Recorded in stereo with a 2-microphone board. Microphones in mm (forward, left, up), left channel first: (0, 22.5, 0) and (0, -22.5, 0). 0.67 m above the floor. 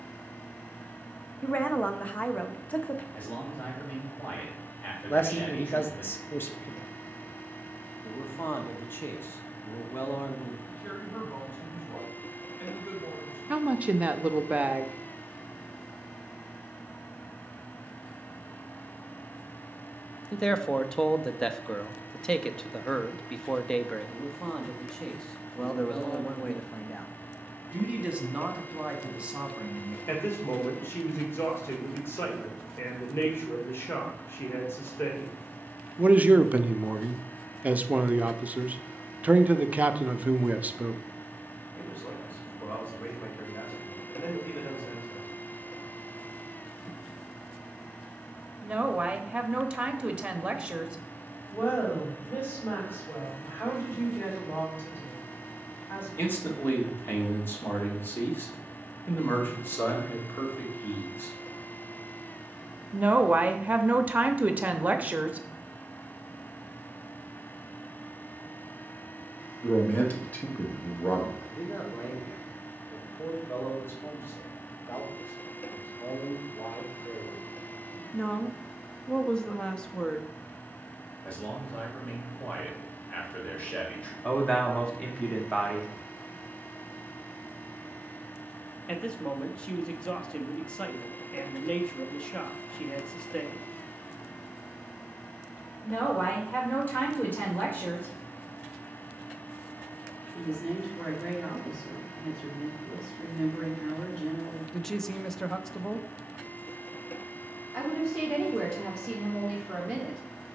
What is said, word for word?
He ran along the high road, took the As long as I remained quiet after the Less mutiny Chevy movement. cousins. Here's They were fond of the chase and were well armed with He carried her bones in his rifle and the good Lord was How much in that little bag? He therefore told the deaf girl to take it to the herd before daybreak. They were fond of the chase. Well, there was only one way to find out. Duty does not apply to the sovereign. At this moment, she was exhausted with excitement and the nature of the shock she had sustained. What is your opinion, Morgan? Asked one of the officers, turning to the captain of whom we have spoken. It was like this. Well, I was raised my curiosity, and then the fever never satisfied. No, I have no time to attend lectures. Well, Miss Maxwell, how did you get along today? As Instantly the pain and smarting ceased, and the merchant's son had perfect ease. No, I have no time to attend lectures. The romantic tinkering rung. I did not blame him, for the poor fellow was homesick, doubtless, for his own wide prairie. No. What was the last word? As long as I remained quiet after their Chevy tr- O thou most impudent body. At this moment, she was exhausted with excitement and the nature of the shock she had sustained. No, I have no time to attend lectures. It is named for a great officer, answered Nicholas, remembering our general. Did she see Mister Huxtable? I would have stayed anywhere to have seen him only for a minute.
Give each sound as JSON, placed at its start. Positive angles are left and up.
{"t": 1.4, "sound": "a woman speaking", "side_deg": 35, "distance_m": 0.8}
{"t": 3.1, "sound": "a man speaking", "side_deg": 35, "distance_m": 3.0}
{"t": 5.1, "sound": "a man speaking", "side_deg": 55, "distance_m": 0.9}
{"t": 8.0, "sound": "a man speaking", "side_deg": 55, "distance_m": 1.1}
{"t": 10.7, "sound": "a man speaking", "side_deg": 50, "distance_m": 3.5}
{"t": 13.5, "sound": "a woman speaking", "side_deg": -35, "distance_m": 0.6}
{"t": 20.3, "sound": "a man speaking", "side_deg": 15, "distance_m": 0.5}
{"t": 24.1, "sound": "a man speaking", "side_deg": 15, "distance_m": 0.8}
{"t": 25.6, "sound": "a man speaking", "side_deg": 15, "distance_m": 0.6}
{"t": 27.7, "sound": "a man speaking", "side_deg": -25, "distance_m": 1.3}
{"t": 30.1, "sound": "a man speaking", "side_deg": 60, "distance_m": 2.0}
{"t": 36.0, "sound": "a man speaking", "side_deg": -35, "distance_m": 0.5}
{"t": 41.8, "sound": "a man speaking", "side_deg": 40, "distance_m": 3.0}
{"t": 48.6, "sound": "a woman speaking", "side_deg": -25, "distance_m": 1.1}
{"t": 51.5, "sound": "a woman speaking", "side_deg": 50, "distance_m": 3.5}
{"t": 56.2, "sound": "a man speaking", "side_deg": 50, "distance_m": 1.9}
{"t": 62.9, "sound": "a woman speaking", "side_deg": -35, "distance_m": 0.8}
{"t": 69.6, "sound": "a man speaking", "side_deg": 40, "distance_m": 1.4}
{"t": 71.4, "sound": "a man speaking", "side_deg": 60, "distance_m": 2.5}
{"t": 78.1, "sound": "a woman speaking", "side_deg": 20, "distance_m": 0.8}
{"t": 81.2, "sound": "a man speaking", "side_deg": 30, "distance_m": 2.5}
{"t": 84.2, "sound": "a man speaking", "side_deg": 20, "distance_m": 1.8}
{"t": 88.9, "sound": "a man speaking", "side_deg": 20, "distance_m": 1.0}
{"t": 95.8, "sound": "a woman speaking", "side_deg": 40, "distance_m": 3.0}
{"t": 100.3, "sound": "a woman speaking", "side_deg": 20, "distance_m": 2.5}
{"t": 104.7, "sound": "a woman speaking", "side_deg": 10, "distance_m": 0.5}
{"t": 107.7, "sound": "a woman speaking", "side_deg": 15, "distance_m": 1.8}